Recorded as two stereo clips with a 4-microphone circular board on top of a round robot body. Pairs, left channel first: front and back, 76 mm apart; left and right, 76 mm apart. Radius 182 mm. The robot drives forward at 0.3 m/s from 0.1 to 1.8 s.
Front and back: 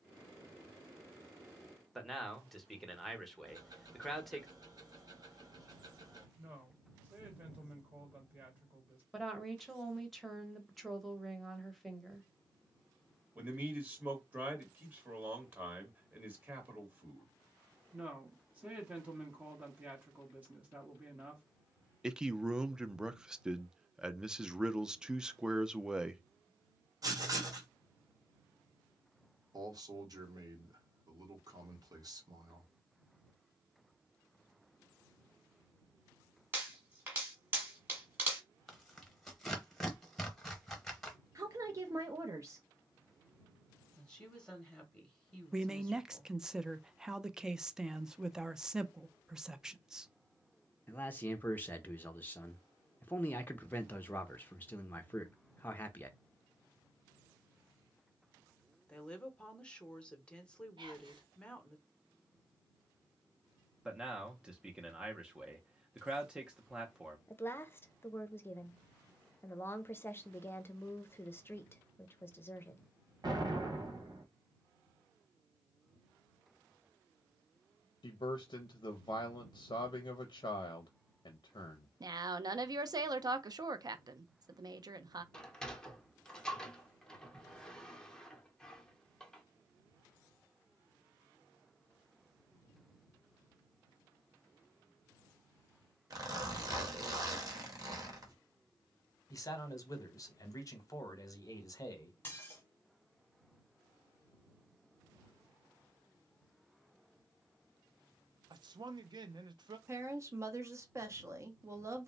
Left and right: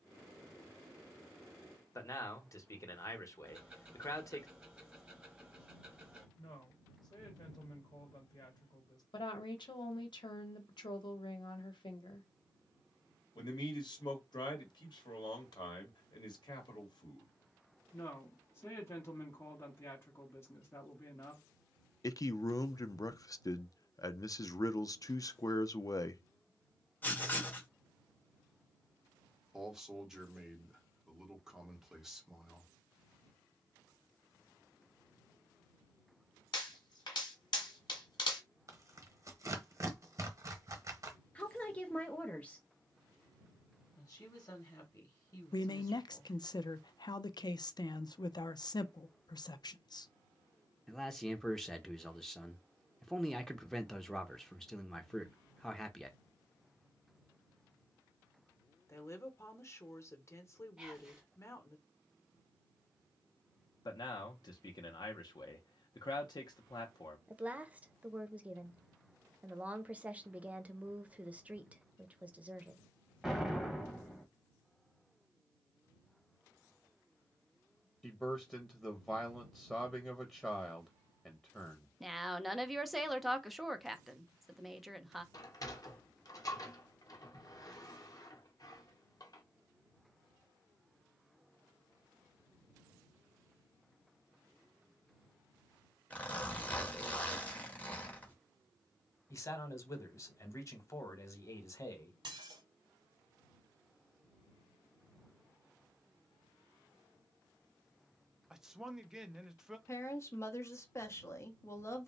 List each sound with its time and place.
1.9 s a man speaking: 85° left, 1.1 m
3.5 s ticking: 160° right, 1.5 m
6.4 s a woman speaking: 125° left, 1.3 m
9.1 s a woman speaking: 90° left, 0.9 m
13.3 s a man speaking: 115° left, 1.0 m
17.9 s a woman speaking: 120° left, 1.1 m
22.0 s a man speaking: 100° left, 0.6 m
27.0 s writing: 155° left, 1.1 m
29.5 s a man speaking: 175° right, 1.1 m
36.5 s a pop: 115° left, 1.2 m
38.7 s tearing paper: 85° right, 1.1 m
41.4 s a woman speaking: 155° left, 0.7 m
44.0 s a woman speaking: 80° left, 1.2 m
45.5 s a man speaking: 100° left, 0.5 m
50.9 s a man speaking: 10° left, 0.6 m
58.9 s a woman speaking: 70° left, 1.1 m
60.8 s whispering: 170° right, 1.2 m
63.9 s a man speaking: 105° left, 0.6 m
67.3 s a woman speaking: 30° right, 0.7 m
73.2 s an explosion: 175° right, 1.4 m
78.0 s a man speaking: 10° left, 0.6 m
82.0 s a woman speaking: straight behind, 0.6 m
85.3 s a sliding door: 80° left, 0.9 m
96.1 s a zipper: 155° left, 1.2 m
99.3 s a man speaking: 40° left, 0.9 m
102.2 s dishes clattering: 65° right, 0.8 m
108.5 s a man speaking: 175° right, 0.6 m
109.9 s a woman speaking: 135° left, 0.9 m